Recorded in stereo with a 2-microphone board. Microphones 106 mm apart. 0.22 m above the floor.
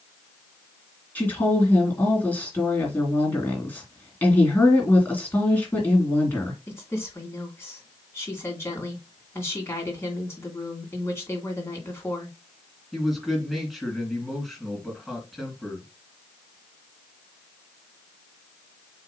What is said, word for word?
She told him all the story of their wanderings, and he heard it with astonishment and wonder. "It's this way, Nils," she said gently, as she guided him into the room in which they were the night before. He was good-natured and emotional, but hot-tempered.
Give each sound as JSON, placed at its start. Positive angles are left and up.
{"t": 1.1, "sound": "a woman speaking", "side_deg": 15, "distance_m": 3.0}
{"t": 6.7, "sound": "a woman speaking", "side_deg": 25, "distance_m": 2.0}
{"t": 12.9, "sound": "a man speaking", "side_deg": 0, "distance_m": 2.5}